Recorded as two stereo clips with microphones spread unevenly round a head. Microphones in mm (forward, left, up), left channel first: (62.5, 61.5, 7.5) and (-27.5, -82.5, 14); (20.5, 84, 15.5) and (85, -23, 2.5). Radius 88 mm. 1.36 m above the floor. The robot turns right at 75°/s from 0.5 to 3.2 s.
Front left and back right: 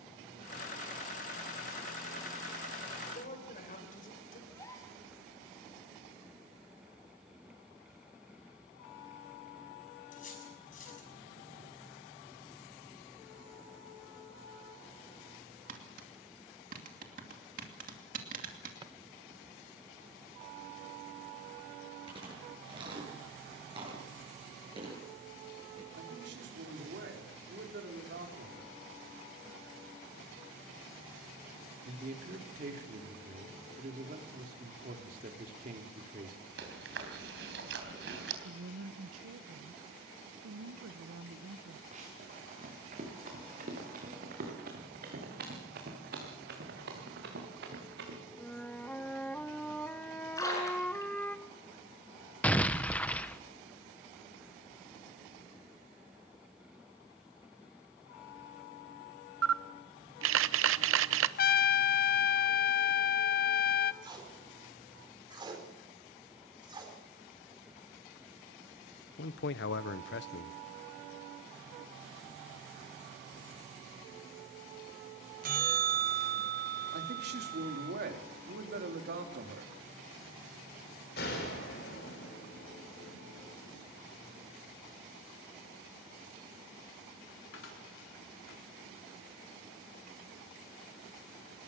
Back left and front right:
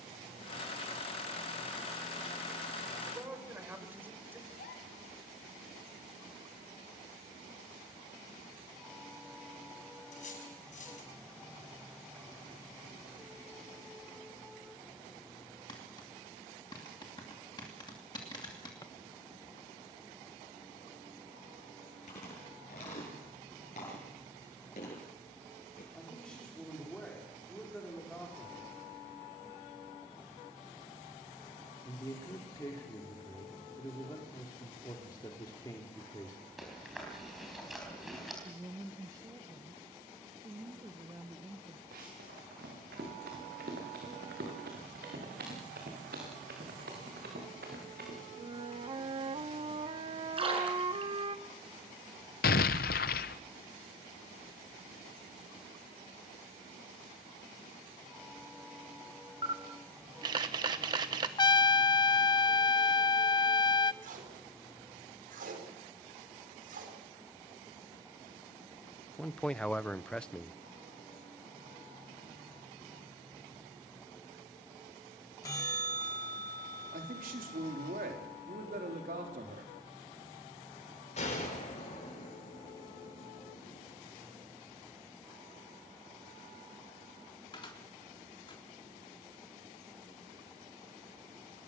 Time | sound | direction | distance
3.0 | a man speaking | 5° left | 5 m
4.5 | a gasp | 130° left | 3 m
10.1 | cutlery clinking | 105° left | 5.5 m
15.7 | tapping | 170° right | 2.5 m
18.8 | a drawer | straight behind | 0.5 m
22.0 | chewing | 175° left | 7.5 m
25.9 | a man speaking | 155° right | 4.5 m
31.9 | a man speaking | 170° right | 2.5 m
36.6 | chewing | 150° right | 3.5 m
38.4 | a woman speaking | 130° right | 0.8 m
41.9 | running footsteps | 75° right | 7.5 m
48.4 | a flute | 25° right | 1.0 m
50.4 | a splash | 15° right | 6.5 m
52.4 | an explosion | 140° left | 0.7 m
59.4 | a camera shutter | 125° right | 0.8 m
61.4 | a trumpet | 70° left | 0.6 m
64.0 | tape being pulled | 60° right | 4.5 m
69.2 | a man speaking | 35° left | 0.7 m
75.4 | a bell | 165° right | 1.8 m
76.9 | a man speaking | 95° right | 3.5 m
81.2 | a gunshot | 95° left | 6 m
87.5 | a cupboard door | 70° left | 4.5 m